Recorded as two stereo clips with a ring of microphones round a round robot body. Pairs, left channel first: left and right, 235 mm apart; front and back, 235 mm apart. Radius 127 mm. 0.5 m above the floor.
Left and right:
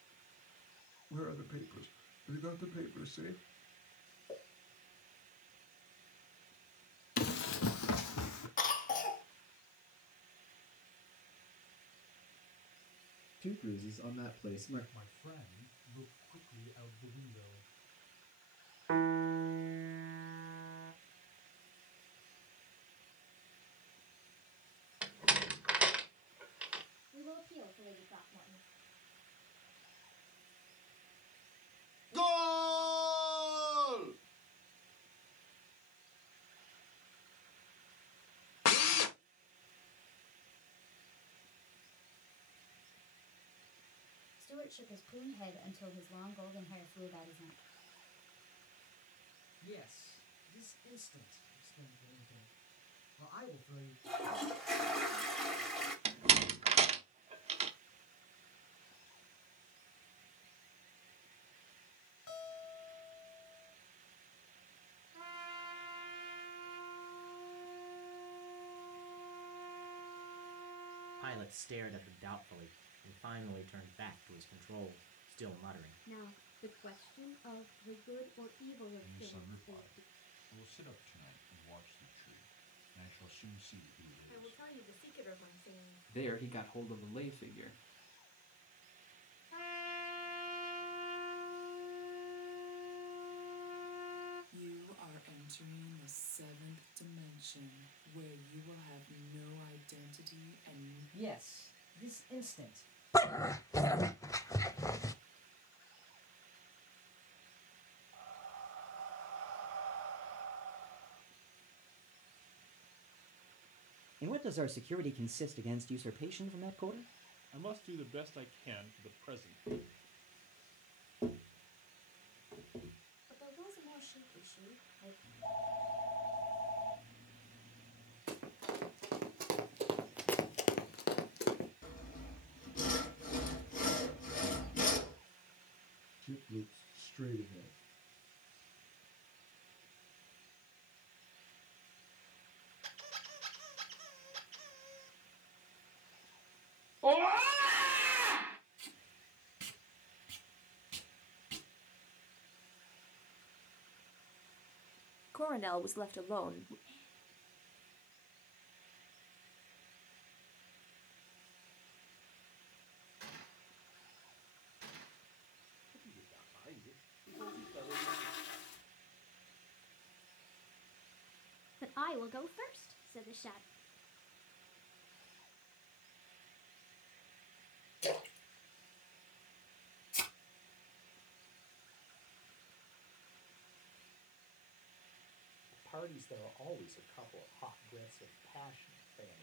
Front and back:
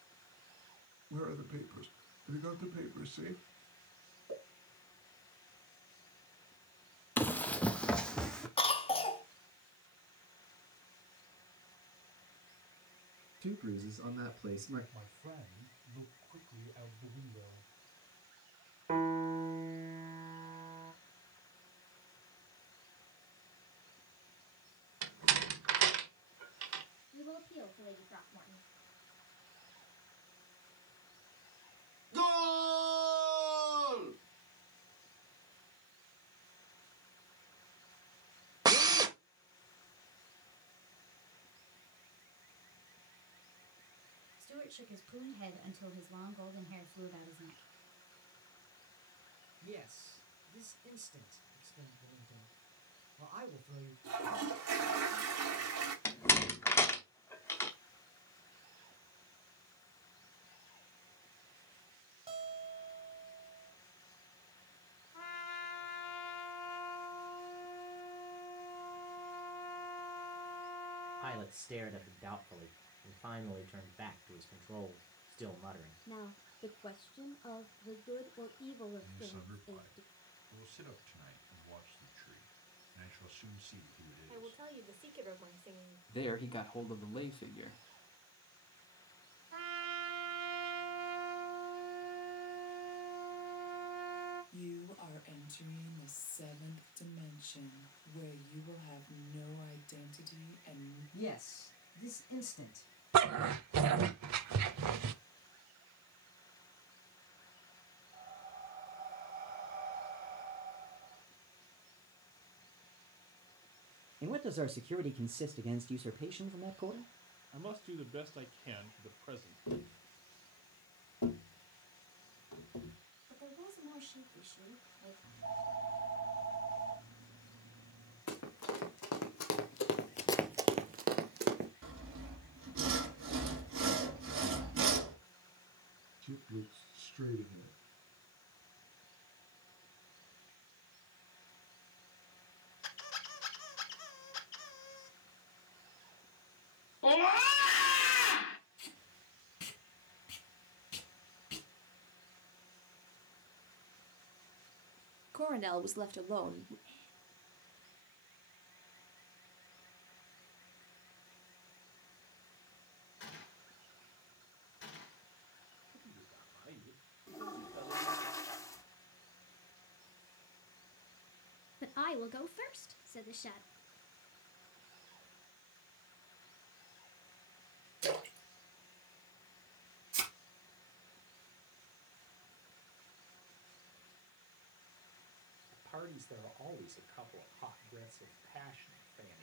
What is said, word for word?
Where are the papers? Have you got the papers safe? Two bruises on that place mark. My friend looked quickly out the window. We will appeal to Lady Throckmorton. Goal! Stuart shook his prune head until his long golden hair flew about his neck. Yes, this instant, exclaimed Whittington. Well, I will throw you. Pilot stared at them doubtfully, and finally turned back to his controls, still muttering. Now, the question of the good or evil of things is... I will sit up tonight and watch the tree, and I shall soon see who it is. I will tell you the secret of my singing. There he got hold of the lay figure. You are entering the seventh dimension, where you will have no identity and... Yes, this instant. And what does our security consist against usurpation from that quarter? I must do the best I can for the present. But there was a more sheep issue. Like... Tip looks straight ahead. Coronel was left alone. But I will go first, said the shadow. Parties, there are always a couple of hot breaths of passion, Fanny.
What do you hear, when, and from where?
1.1 s a man speaking: 165° left, 4 m
4.3 s a pop: 170° left, 4 m
7.2 s running footsteps: 75° left, 0.5 m; by 8.5 s 85° left, 1.2 m
8.6 s a cough: 55° left, 0.9 m
13.4 s a man speaking: 145° left, 5 m
14.9 s a man speaking: 130° left, 2.5 m
18.9 s a piano: 115° right, 1.0 m
25.0 s a door slam: 175° right, 1.5 m
27.1 s a woman speaking: 25° right, 1.2 m
32.1 s a shout: straight behind, 2.5 m
38.6 s a drill: 105° left, 1.1 m
44.4 s a woman speaking: 165° left, 2 m
49.6 s a man speaking: 125° left, 2.5 m
54.0 s a toilet flushing: straight behind, 3 m
56.0 s a door slam: 70° right, 0.9 m
62.3 s a guitar: 115° left, 2 m
65.1 s a trumpet: 15° right, 1.9 m
71.2 s a man speaking: 95° right, 1.0 m
76.1 s a woman speaking: 60° left, 1.2 m
79.0 s a man speaking: 155° left, 3.5 m
84.3 s a woman speaking: 120° left, 2 m
86.1 s a man speaking: 50° left, 1.4 m
89.5 s a trumpet: 145° left, 4.5 m
94.5 s a woman speaking: 50° right, 1.9 m
101.1 s a man speaking: straight ahead, 3.5 m
103.1 s a dog barking: 170° left, 0.7 m
108.1 s breathing: 120° right, 0.9 m
114.2 s a man speaking: 130° right, 0.8 m
117.5 s a man speaking: 135° right, 0.7 m
119.7 s tapping: 10° right, 3 m
123.3 s a woman speaking: 170° left, 4.5 m
125.2 s a phone ringing: 150° left, 5 m
128.3 s running footsteps: 35° right, 2.5 m; by 131.7 s 135° left, 1.5 m
131.8 s sawing: 145° left, 2.5 m
136.2 s a man speaking: 170° right, 3 m
142.8 s a squeak: 25° right, 1.0 m
147.0 s a scream: 10° right, 1.1 m
148.8 s tape being pulled: 40° right, 1.8 m
155.3 s a woman speaking: 165° left, 0.8 m
156.8 s whispering: 155° left, 5 m
163.2 s a gunshot: 40° right, 1.7 m
165.9 s a man speaking: 165° right, 1.9 m
167.3 s a toilet flushing: 75° left, 0.5 m
171.8 s a woman speaking: 10° left, 0.7 m
178.0 s a splash: 150° left, 2.5 m
180.1 s a thud: 145° left, 5 m
185.7 s a man speaking: 155° left, 1.8 m